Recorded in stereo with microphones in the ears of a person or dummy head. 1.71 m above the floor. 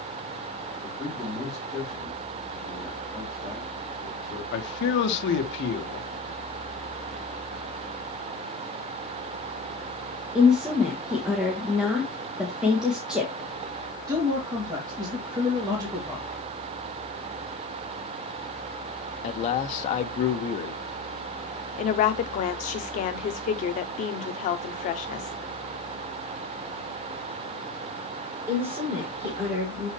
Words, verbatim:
I fearlessly appeal. In Sumer, he uttered not the faintest chip. Still more complex is the chronological part. At last I grew weary. In a rapid glance she scanned his figure that beamed with health and freshness. In Sumer, he uttered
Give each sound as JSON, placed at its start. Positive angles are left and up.
{"t": 0.8, "sound": "a man speaking", "side_deg": 5, "distance_m": 3.0}
{"t": 4.5, "sound": "a man speaking", "side_deg": 65, "distance_m": 1.4}
{"t": 10.3, "sound": "a woman speaking", "side_deg": -5, "distance_m": 1.5}
{"t": 14.1, "sound": "a man speaking", "side_deg": -20, "distance_m": 2.5}
{"t": 19.2, "sound": "a man speaking", "side_deg": 40, "distance_m": 0.8}
{"t": 21.8, "sound": "a woman speaking", "side_deg": 35, "distance_m": 0.5}
{"t": 28.5, "sound": "a woman speaking", "side_deg": -10, "distance_m": 5.5}